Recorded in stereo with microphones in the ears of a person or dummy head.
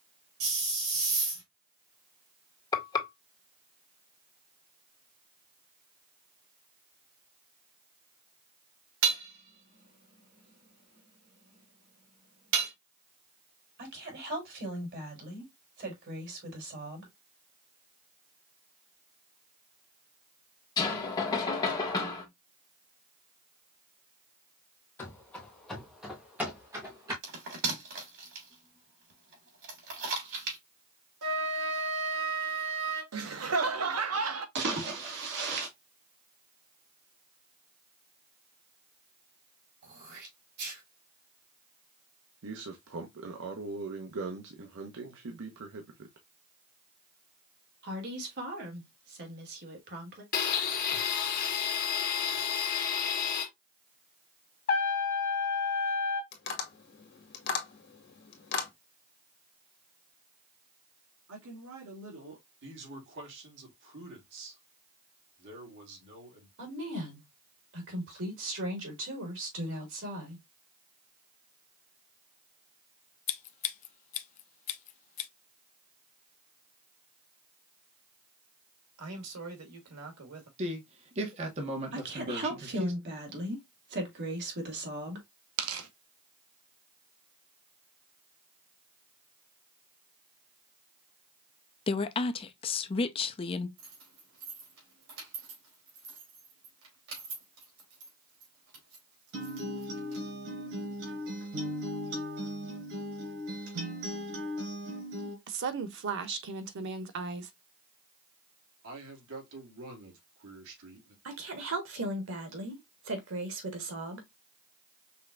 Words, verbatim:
I can't help feeling badly, said Grace with a sob. Use of pump and auto-loading guns in hunting should be prohibited. Hardy's farm, said Miss Hewitt promptly. I can ride a little. These were questions of prudence. There was no... A man, a complete stranger to her, stood outside. I am sorry that you cannot go with him. See, if at the moment of conversion... I can't help feeling badly, said Grace with a sob. There were attics, richly and... A sudden flash came into the man's eyes. I have got the run of Queer Street. I can't help feeling badly, said Grace with a sob.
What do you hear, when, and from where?
0.4 s a hiss: 65° right (ahead or behind), 2.5 m
2.7 s frying: 25° left (ahead or behind), 2 m
9.0 s hammering: 75° right (ahead or behind), 3 m
13.8 s a woman speaking: 60° right (ahead or behind), 4 m
20.8 s knocking: 25° left (ahead or behind), 1.7 m
25.0 s running footsteps: 15° left (ahead or behind), 2.0 m; by 27.1 s 20° right (ahead or behind), 2 m
27.2 s a bell: 65° right (ahead or behind), 3.5 m
31.2 s a flute: 80° right, 3 m
33.1 s laughter: 65° right (ahead or behind), 0.7 m
34.5 s a splash: 65° right (ahead or behind), 2 m
39.8 s throat clearing: 65° right (ahead or behind), 4 m
42.4 s a man speaking: 65° right (ahead or behind), 0.9 m
47.8 s a woman speaking: 55° right (ahead or behind), 2.5 m
50.3 s a blender: 50° left (ahead or behind), 1.8 m
54.7 s a trumpet: 50° left (ahead or behind), 1.2 m
56.3 s tapping: 60° left (ahead or behind), 1.8 m
61.3 s a woman speaking: 80° right, 2.5 m
62.6 s a man speaking: 65° right (ahead or behind), 3 m
66.6 s a woman speaking: 70° right (ahead or behind), 3.5 m
73.3 s scissors: 35° left (ahead or behind), 0.7 m
79.0 s a man speaking: 85° right, 1.9 m
80.6 s a man speaking: 35° right (ahead or behind), 1.7 m
81.9 s a woman speaking: 60° right (ahead or behind), 2.5 m
85.6 s tearing paper: 85° right, 0.9 m
91.9 s a woman speaking: 30° left (ahead or behind), 0.6 m
93.8 s keys jangling: 85° right, 3 m
99.3 s a guitar: 70° right (ahead or behind), 3 m
105.5 s a woman speaking: 60° right (ahead or behind), 0.8 m
108.8 s a man speaking: 75° right (ahead or behind), 2 m
111.2 s a woman speaking: 60° right (ahead or behind), 1.2 m